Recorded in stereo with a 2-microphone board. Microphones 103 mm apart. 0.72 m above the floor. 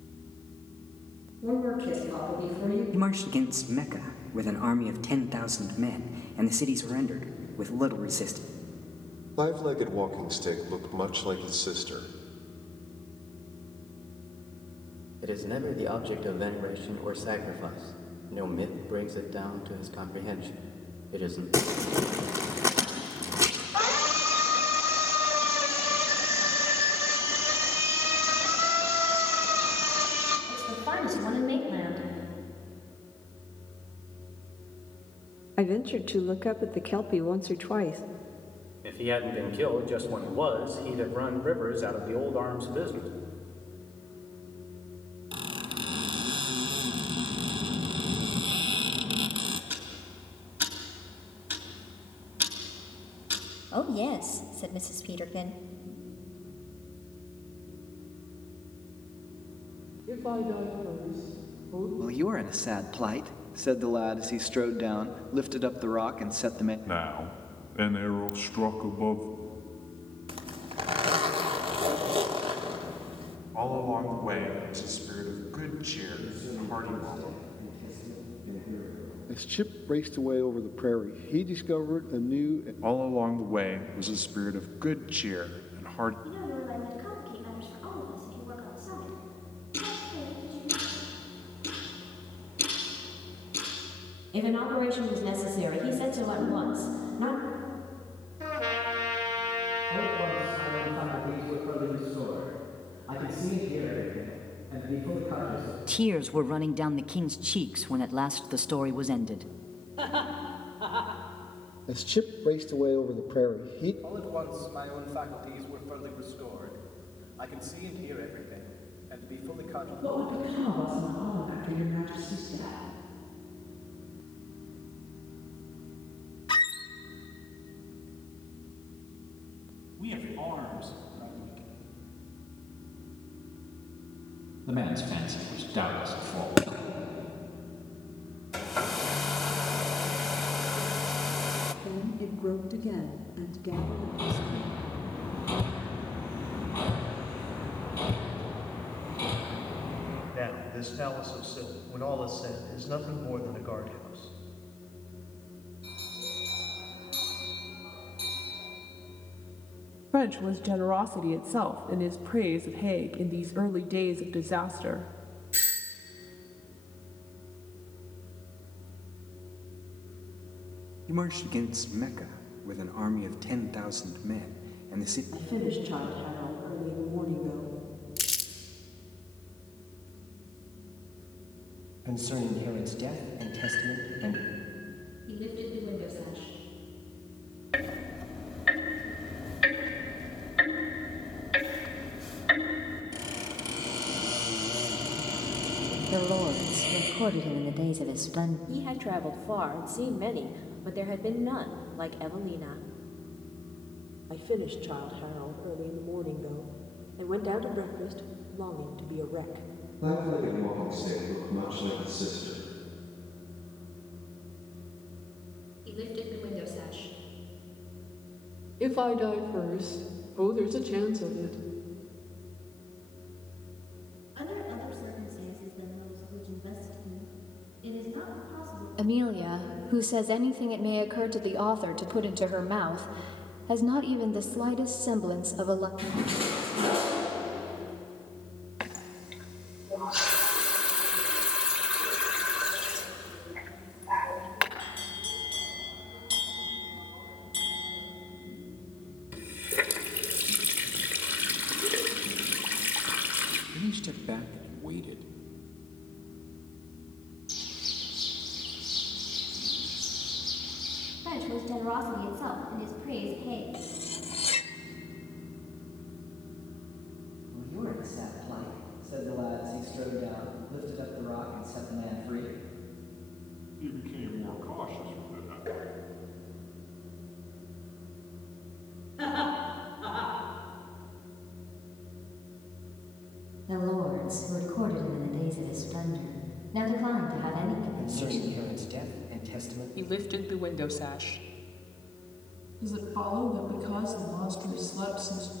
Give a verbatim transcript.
One more kiss, Papa, before you... He marched against Mecca with an army of ten thousand men, and the city surrendered with little resistance. Five-legged walking stick looked much like his sister. It is never the object of veneration or sacrifice. No myth brings it down to his comprehension. It isn't. One in Maitland. I ventured to look up at the Kelpie once or twice. If he hadn't been killed just when it was, he'd have run Rivers out of the old arms business. Oh yes, said Missus Peterkin. If I die first... Well, you're in a sad plight, said the lad as he strode down, lifted up the rock, and set the man... Now, an arrow struck above... All along the way is a spirit of good cheer and hearty welcome. As Chip raced away over the prairie, he discovered a new... All along the way was a spirit of good cheer and hearty... You know, your life would complicate matters for all of us if you work outside. If an operation was necessary, he said so at once. Not... I can see and hear everything, and be fully conscious. Tears were running down the king's cheeks when at last the story was ended. As Chip raced away over the prairie, he... All at once, my own faculties were fully restored. I can see and hear everything, and be fully conscious. What would become of us in the hall after your Majesty's death? We have arms, Roderick. The man's fancy was doubtless a fault. Then it groped again and gathered up his feet. Now, this palace of silk, when all is said, is nothing more than a guardhouse. French was generosity itself in his praise of Haig in these early days of disaster. He marched against Mecca with an army of ten thousand men, and the city... I finished Child Harold early in the morning, though. Concerning Herod's death and testament and... He lifted the window sash. The lords recorded him in the days of his son. He had traveled far and seen many, but there had been none like Evelina. I finished Child Harold early in the morning, though, and went down to breakfast, longing to be a wreck. Five-legged walking stick looked much like his sister. He lifted the window sash. If I die first, oh, there's a chance of it. Amelia, who says anything it may occur to the author to put into her mouth, has not even the slightest semblance of a luck. Then he stepped back and waited. Was generosity itself in his praise of Haig. Well, you're in a sad plight, said the lad as he strode down, lifted up the rock, and set the man free. He became more cautious from that. The lords recorded him in the days of his splendor, now declined to have any concerning Herod's death and testament. He lifted the window sash. Does it follow that because the monster has slept since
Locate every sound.
1.4 s a woman speaking: 25° right (ahead or behind), 8 m
2.9 s a man speaking: 30° right (ahead or behind), 1.3 m
9.4 s a man speaking: 55° right (ahead or behind), 1.8 m
15.2 s a man speaking: 65° right (ahead or behind), 2.5 m
21.5 s crumpling: 30° right (ahead or behind), 2.5 m
23.7 s a scream: 25° right (ahead or behind), 3.5 m
30.5 s a woman speaking: 40° right (ahead or behind), 5.5 m
35.6 s a woman speaking: 20° left (ahead or behind), 0.8 m
38.8 s a man speaking: 20° right (ahead or behind), 2.5 m
45.3 s a squeak: 60° right (ahead or behind), 1.1 m
49.7 s ticking: 20° right (ahead or behind), 2.5 m
53.7 s a woman speaking: 50° left (ahead or behind), 0.9 m
60.1 s a woman speaking: 30° right (ahead or behind), 3 m
62.0 s a man speaking: 10° right (ahead or behind), 0.9 m
66.9 s a man speaking: 20° left (ahead or behind), 1.1 m
68.3 s a ringtone: 10° left (ahead or behind), 1.4 m
70.3 s a zipper: 65° right (ahead or behind), 1.4 m
73.5 s a man speaking: 35° right (ahead or behind), 4 m
76.2 s a man speaking: 85° right, 10 m
79.3 s a man speaking: 15° left (ahead or behind), 0.5 m
82.8 s a man speaking: 15° right (ahead or behind), 0.8 m
86.2 s a woman speaking: 15° right (ahead or behind), 8.5 m
89.7 s ticking: 20° left (ahead or behind), 7.5 m
94.3 s a woman speaking: 75° right (ahead or behind), 6.5 m
96.4 s a ringtone: 80° right, 5 m
98.4 s a trumpet: 40° right (ahead or behind), 4.5 m
99.9 s a man speaking: 40° right (ahead or behind), 6 m
105.9 s a man speaking: 10° right (ahead or behind), 0.6 m
110.0 s laughter: 55° right (ahead or behind), 3 m
111.9 s a man speaking: 50° left (ahead or behind), 0.7 m
114.0 s a man speaking: 40° right (ahead or behind), 4.5 m
120.0 s a woman speaking: 85° right, 8 m
126.5 s a squeak: 50° left (ahead or behind), 0.8 m
130.0 s a man speaking: 70° right (ahead or behind), 5.5 m
134.7 s a man speaking: 45° right (ahead or behind), 5 m
136.6 s a thud: 5° right (ahead or behind), 1.9 m
138.5 s a hair dryer: centre (ahead or behind), 1.1 m
141.8 s a woman speaking: 35° left (ahead or behind), 1.9 m
143.7 s hammering: 20° left (ahead or behind), 5 m
150.3 s a man speaking: 10° left (ahead or behind), 3.5 m
155.8 s a bell: 80° right, 9 m
160.1 s a woman speaking: 20° right (ahead or behind), 0.8 m
165.5 s a doorbell: 20° right (ahead or behind), 1.0 m
171.1 s a man speaking: 40° right (ahead or behind), 1.3 m
175.3 s a woman speaking: 65° right (ahead or behind), 6 m
178.2 s crumpling: centre (ahead or behind), 1.5 m
182.1 s a man speaking: 45° right (ahead or behind), 3.5 m
183.4 s a clink: 30° right (ahead or behind), 4.5 m
185.3 s a woman speaking: 80° right, 6 m
187.7 s ticking: centre (ahead or behind), 2.5 m
193.1 s a squeak: 45° right (ahead or behind), 4 m
196.1 s a woman speaking: 50° right (ahead or behind), 1.4 m
198.7 s a woman speaking: 30° right (ahead or behind), 1.7 m
204.3 s a woman speaking: 65° right (ahead or behind), 2 m
210.0 s a man speaking: 85° right, 8.5 m
215.8 s a woman speaking: centre (ahead or behind), 9 m
218.8 s a woman speaking: 10° right (ahead or behind), 1.7 m
224.3 s a woman speaking: 85° right, 10 m
229.0 s a woman speaking: 55° right (ahead or behind), 1.5 m
236.0 s a splash: 80° right, 7.5 m
238.8 s a running tap: 10° right (ahead or behind), 1.5 m
244.8 s a bell: 60° right (ahead or behind), 3.5 m
249.3 s a running tap: 15° right (ahead or behind), 1.8 m
253.7 s a man speaking: 45° right (ahead or behind), 1.4 m
257.5 s a bird: centre (ahead or behind), 5 m
261.2 s a woman speaking: 30° right (ahead or behind), 5.5 m
263.7 s cutlery clinking: 85° left, 0.7 m
267.5 s a man speaking: 80° right, 5 m
273.8 s a man speaking: 10° right (ahead or behind), 5.5 m
275.7 s tapping: 35° right (ahead or behind), 7.5 m
279.2 s laughter: 5° right (ahead or behind), 9.5 m
283.7 s a woman speaking: 55° right (ahead or behind), 6.5 m
288.0 s a man speaking: 45° right (ahead or behind), 4.5 m
290.0 s a woman speaking: 40° left (ahead or behind), 1.3 m
292.8 s a woman speaking: 60° right (ahead or behind), 6.5 m